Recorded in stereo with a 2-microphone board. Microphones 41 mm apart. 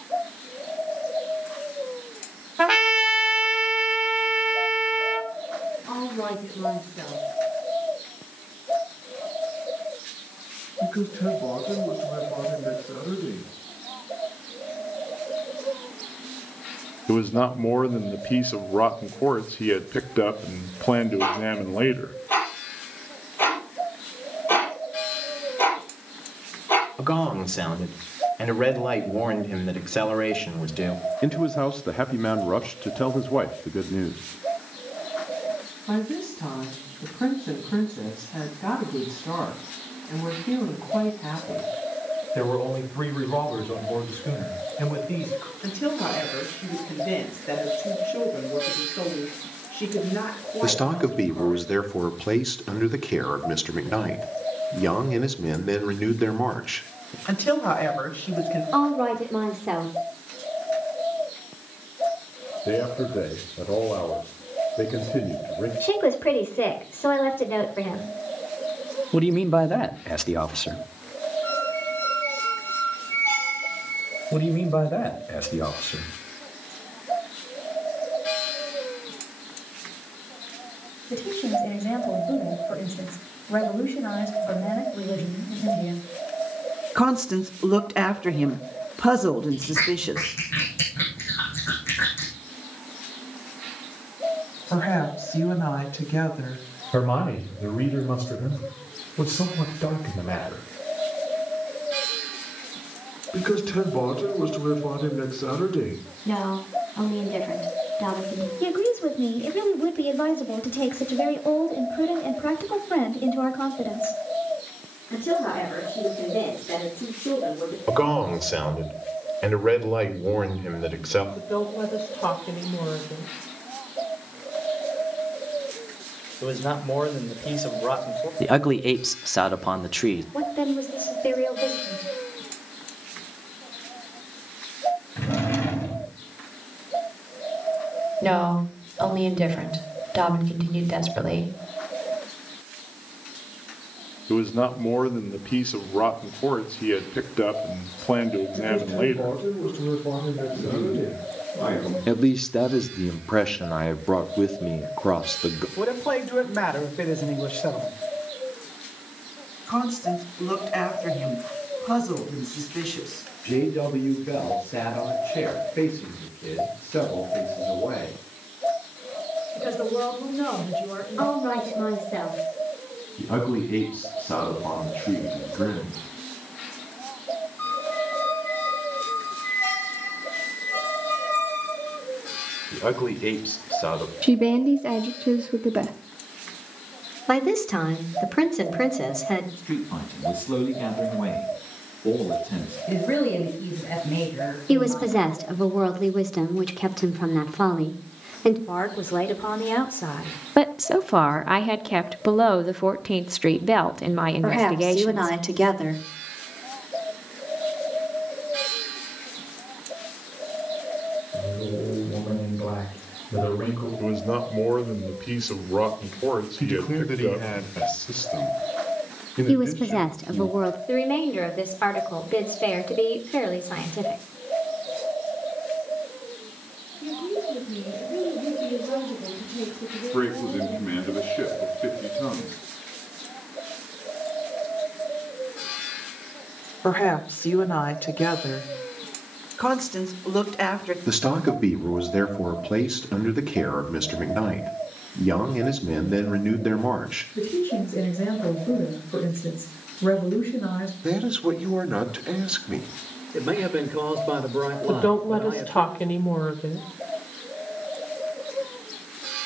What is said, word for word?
I'll write it myself. Because Ted Barton was my party next Saturday. It was not more than the piece of rotten quartz he had picked up and planned to examine later. A gong sounded, and a red light warned him that acceleration was due. Into his house, the happy man rushed to tell his wife the good news. By this time, the prince and princess had got a good start, and were feeling quite happy. There were only three revolvers on board the schooner, and with these... Until, however, she was convinced that her two children were to be told she could not quite... The stock of beaver was therefore placed under the care of Mister McKnight. Young and his men then renewed their march. Until, however, she was convinced... I'll write it myself. Day after day, at all hours, they continued to ring. Chick was pretty sick, so I left a note for him. What do you mean by that? Asked the officer. What do you mean by that? Asked the officer. The teachings and example of Buddha, for instance, revolutionized Brahmanic religion in India. Constance looked after him, puzzled and suspicious. Perhaps you and I together... Hermione, the reader must remember, was somewhat dark in the matter. Because Ted Barton was to have fought him next Saturday. No, only indifferent. Dominican. He agrees with me. It really would be advisable to take such a very old and prudent and practical friend into our confidence. Until, however, she was convinced that her two children were... A gong sounded, and a red light warned him that except... But don't let us talk any more of it. It was not more than the piece of rotten pork. The ugly apes sat upon the trees. What then was this ethereal visitor? No, only indifferent, Dobbin continued desperately. It was not more than the piece of rotten quartz he had picked up and planned to examine later. At least that is the impression I have brought with me across the... What a plague do it matter if it is an English settlement? Constance looked after him, puzzled and suspicious. J W Bell sat on a chair facing the kid, several paces away. Because the world will know that you are... I'll write it myself. The ugly apes sat upon the trees and grinned. The ugly apes sat up. She bandies adjectives with the best. By this time, the prince and princess had... Street fighting was slowly gathering way. All attempts. It is really in the keys of F major. He was possessed of a worldly wisdom which kept him from that folly, and bark was laid upon the outside. But so far, I had kept below the fourteenth Street belt in my investigations. Perhaps you and I together. With a wrinkle. It was not more than the piece of rotten quartz he, he had picked that he up. Had a system. In he was possessed of a world. The remainder of this article bids fair to be fairly scientific. He agrees with me. It really would be advisable to take such a... Drake was in command of a ship of fifty tons. Perhaps you and I together. Constance looked after... The stock of beaver was therefore placed under the care of Mister McKnight. Young and his men then renewed their march. The teachings and example of Buddha, for instance, revolutionized... That is what you are not to ask me. It may have been caused by the bright light. But don't let us talk any more of it.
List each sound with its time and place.
2.6 s a trumpet: 15° right (ahead or behind), 1.7 m
5.9 s a woman speaking: 70° left (ahead or behind), 6.5 m
10.8 s a man speaking: 55° left (ahead or behind), 7 m
17.1 s a man speaking: 40° left (ahead or behind), 0.8 m
21.2 s ticking: 60° left (ahead or behind), 9 m
27.0 s a man speaking: 15° left (ahead or behind), 1.9 m
31.2 s a man speaking: 20° left (ahead or behind), 0.6 m
35.9 s a woman speaking: 35° left (ahead or behind), 3.5 m
42.4 s a man speaking: 65° left (ahead or behind), 4.5 m
45.6 s a woman speaking: 75° left (ahead or behind), 7 m
50.6 s a man speaking: centre (ahead or behind), 1.3 m
57.2 s a woman speaking: 50° left (ahead or behind), 3 m
58.7 s a woman speaking: 15° right (ahead or behind), 1.6 m
62.6 s a man speaking: 70° left (ahead or behind), 1.8 m
65.8 s a woman speaking: 65° left (ahead or behind), 1.7 m
69.1 s a man speaking: 15° left (ahead or behind), 0.8 m
71.4 s a squeak: 90° left, 9.5 m
74.3 s a man speaking: 60° left (ahead or behind), 2.5 m
81.1 s a woman speaking: 75° left (ahead or behind), 3.5 m
87.0 s a woman speaking: 15° right (ahead or behind), 0.8 m
89.5 s chewing: 90° left, 9.5 m
94.7 s a woman speaking: 75° left (ahead or behind), 4 m
96.9 s a man speaking: 65° left (ahead or behind), 2 m
103.3 s a man speaking: 25° left (ahead or behind), 4.5 m
106.2 s a woman speaking: 40° left (ahead or behind), 4.5 m
108.6 s a woman speaking: 60° left (ahead or behind), 2.5 m
115.1 s a woman speaking: 70° left (ahead or behind), 9 m
117.9 s a man speaking: 5° right (ahead or behind), 2.5 m
121.3 s a woman speaking: 65° left (ahead or behind), 2 m
126.4 s a man speaking: 25° left (ahead or behind), 1.7 m
128.4 s a man speaking: centre (ahead or behind), 0.7 m
130.3 s a woman speaking: 50° left (ahead or behind), 2 m
135.2 s a drawer: 80° left, 2.5 m
138.2 s a woman speaking: 20° right (ahead or behind), 2.5 m
144.3 s a man speaking: 35° left (ahead or behind), 1.0 m
148.5 s a man speaking: 80° left, 8.5 m
150.5 s a man speaking: 75° left (ahead or behind), 7.5 m
152.1 s a man speaking: 10° left (ahead or behind), 0.8 m
155.8 s a man speaking: 30° left (ahead or behind), 2 m
159.7 s a woman speaking: 10° left (ahead or behind), 3.5 m
163.4 s a man speaking: 85° left, 8.5 m
169.6 s a woman speaking: 20° left (ahead or behind), 5.5 m
171.2 s a woman speaking: 80° left, 8 m
173.2 s a man speaking: 50° left (ahead or behind), 3.5 m
177.6 s a squeak: 75° left (ahead or behind), 2 m
182.7 s a man speaking: 45° left (ahead or behind), 2.0 m
184.2 s a woman speaking: 30° right (ahead or behind), 0.7 m
187.3 s a woman speaking: 15° left (ahead or behind), 1.7 m
189.6 s a man speaking: 60° left (ahead or behind), 5.5 m
192.9 s a woman speaking: 55° left (ahead or behind), 7.5 m
194.7 s a woman speaking: 5° right (ahead or behind), 1.6 m
198.7 s a woman speaking: 55° left (ahead or behind), 1.7 m
200.6 s a woman speaking: 10° right (ahead or behind), 0.6 m
204.4 s a woman speaking: 5° right (ahead or behind), 1.6 m
211.3 s a man speaking: 60° left (ahead or behind), 7.5 m
214.0 s a man speaking: centre (ahead or behind), 2.0 m
216.6 s a man speaking: 30° left (ahead or behind), 2 m
219.5 s a woman speaking: 5° left (ahead or behind), 0.6 m
220.9 s a woman speaking: 40° left (ahead or behind), 1.6 m
227.0 s a woman speaking: 80° left, 9 m
230.1 s a man speaking: 60° left (ahead or behind), 4.5 m
236.8 s a woman speaking: 50° left (ahead or behind), 1.2 m
239.6 s a woman speaking: 10° left (ahead or behind), 1.6 m
241.1 s a man speaking: 15° right (ahead or behind), 1.4 m
247.3 s a woman speaking: 75° left (ahead or behind), 8.5 m
251.0 s a man speaking: 25° right (ahead or behind), 1.5 m
253.3 s a man speaking: 35° right (ahead or behind), 1.3 m
254.9 s a woman speaking: 40° left (ahead or behind), 1.7 m